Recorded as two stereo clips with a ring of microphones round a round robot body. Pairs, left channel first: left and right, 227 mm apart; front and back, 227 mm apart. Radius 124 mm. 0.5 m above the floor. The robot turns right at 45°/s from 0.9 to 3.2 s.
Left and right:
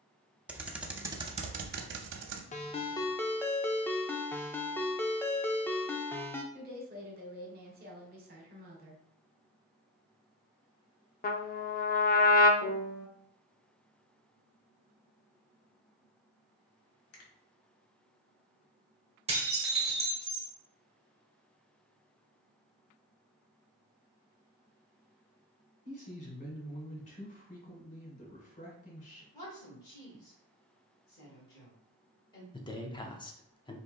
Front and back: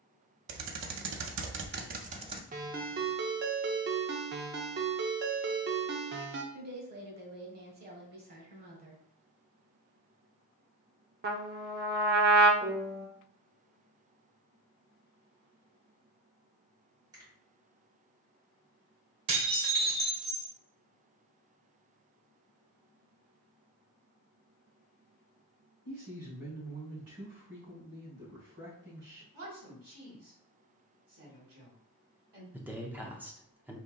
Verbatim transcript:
Two days later, they laid Nancy Ellen beside her mother. He sees men and women too frequently in the refracting sh- Want some cheese, said Ojo. And the day passed, and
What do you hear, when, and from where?
0.5 s typing on a keyboard: 175° right, 0.6 m; by 2.4 s 105° right, 0.6 m
2.5 s a ringtone: 135° left, 0.6 m; by 6.4 s 170° left, 0.6 m
6.5 s a woman speaking: 135° right, 1.5 m
11.2 s a trumpet: 140° left, 0.5 m
12.6 s a piano: 120° left, 1.0 m
17.1 s a finger snap: 105° left, 1.5 m
19.3 s dishes clattering: 155° right, 1.5 m
25.9 s a man speaking: 145° left, 2 m
29.3 s a woman speaking: 160° left, 2 m
32.5 s a man speaking: 110° left, 0.7 m